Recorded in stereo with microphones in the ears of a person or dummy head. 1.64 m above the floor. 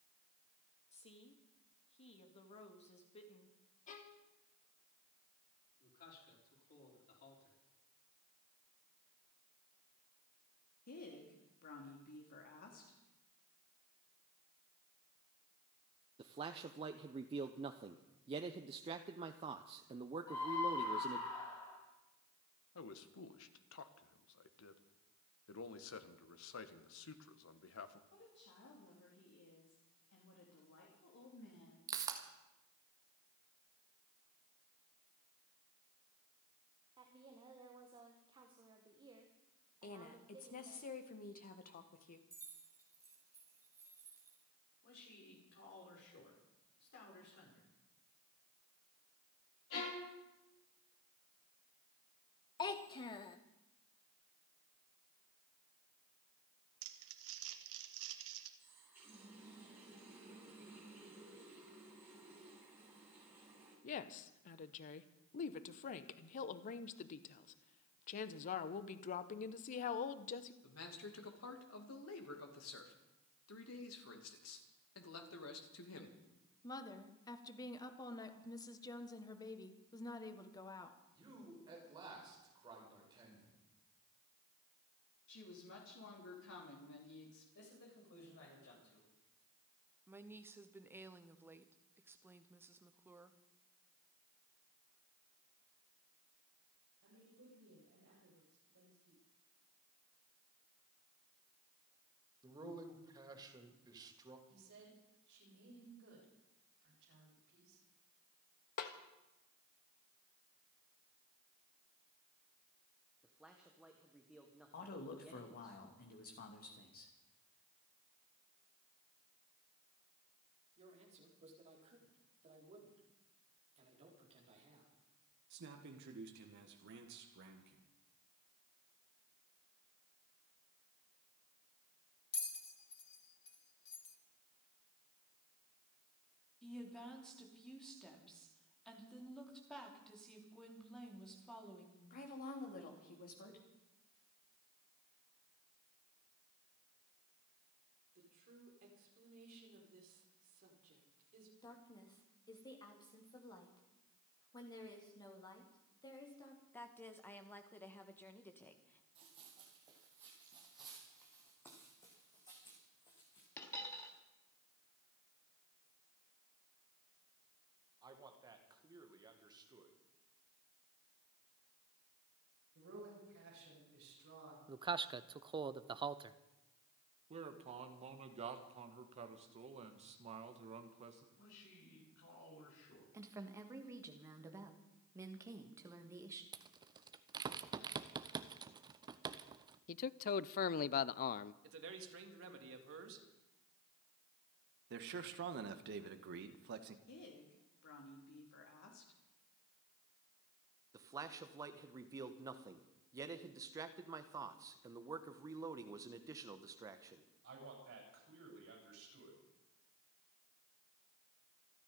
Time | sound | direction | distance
0.9 | a woman speaking | 40° left (ahead or behind) | 2 m
3.9 | a violin | 50° left (ahead or behind) | 1.3 m
5.8 | a man speaking | 50° left (ahead or behind) | 4 m
10.9 | a woman speaking | 55° left (ahead or behind) | 2.5 m
16.2 | a man speaking | 35° right (ahead or behind) | 0.6 m
20.3 | a scream | 25° left (ahead or behind) | 2.5 m
22.8 | a man speaking | 85° left | 1.4 m
28.1 | a woman speaking | 70° left (ahead or behind) | 3 m
31.9 | a pop | 20° right (ahead or behind) | 1.7 m
37.0 | a woman speaking | 25° right (ahead or behind) | 1.6 m
39.8 | a woman speaking | 50° left (ahead or behind) | 1.5 m
42.3 | keys jangling | 20° left (ahead or behind) | 7 m
44.8 | a man speaking | 65° left (ahead or behind) | 5.5 m
49.7 | a violin | 85° left | 9.5 m
52.6 | a child speaking | 25° left (ahead or behind) | 0.9 m
56.8 | crumpling | 85° right | 1.6 m
58.6 | a running tap | 10° right (ahead or behind) | 7 m
63.8 | a woman speaking | 40° left (ahead or behind) | 0.6 m
70.6 | a man speaking | 85° left | 2.5 m
76.6 | a woman speaking | 20° left (ahead or behind) | 1.4 m
81.2 | a man speaking | 25° right (ahead or behind) | 5.5 m
85.3 | a woman speaking | 80° left | 3.5 m
87.5 | a man speaking | 65° left (ahead or behind) | 7.5 m
90.1 | a woman speaking | 10° right (ahead or behind) | 1.0 m
97.0 | a woman speaking | 90° right | 9 m
102.4 | a man speaking | 25° right (ahead or behind) | 2.5 m
104.5 | a woman speaking | 80° right | 9 m
108.8 | a snare drum | 50° left (ahead or behind) | 1.2 m
113.2 | a man speaking | centre (ahead or behind) | 1.6 m
114.7 | a man speaking | 55° left (ahead or behind) | 2.5 m
120.8 | a man speaking | 35° right (ahead or behind) | 4.5 m
125.5 | a man speaking | 70° right (ahead or behind) | 1.5 m
132.3 | a bell | 55° left (ahead or behind) | 1.9 m
136.6 | a woman speaking | 5° left (ahead or behind) | 3 m
142.1 | a woman speaking | 55° left (ahead or behind) | 3 m
148.2 | a woman speaking | 50° right (ahead or behind) | 4.5 m
151.6 | a woman speaking | 25° left (ahead or behind) | 2.5 m
156.7 | a woman speaking | 15° left (ahead or behind) | 1.3 m
159.2 | running footsteps | 35° right (ahead or behind) | 3 m
163.6 | a dropped coin | 15° left (ahead or behind) | 3 m
168.0 | a man speaking | 20° right (ahead or behind) | 2 m
172.8 | a man speaking | 70° right (ahead or behind) | 7.5 m
174.7 | a man speaking | 25° right (ahead or behind) | 0.7 m
177.3 | a man speaking | 40° right (ahead or behind) | 1.7 m
181.4 | a man speaking | 80° left | 9 m
183.1 | a woman speaking | 15° right (ahead or behind) | 1.5 m
186.5 | a rattle | 25° right (ahead or behind) | 0.6 m
189.9 | a man speaking | 45° left (ahead or behind) | 0.5 m
191.6 | a man speaking | 80° right | 2 m
194.9 | a man speaking | 60° right (ahead or behind) | 1.1 m
197.1 | a woman speaking | 70° left (ahead or behind) | 3 m
200.9 | a man speaking | 20° right (ahead or behind) | 1.1 m
207.4 | a man speaking | 85° right | 8.5 m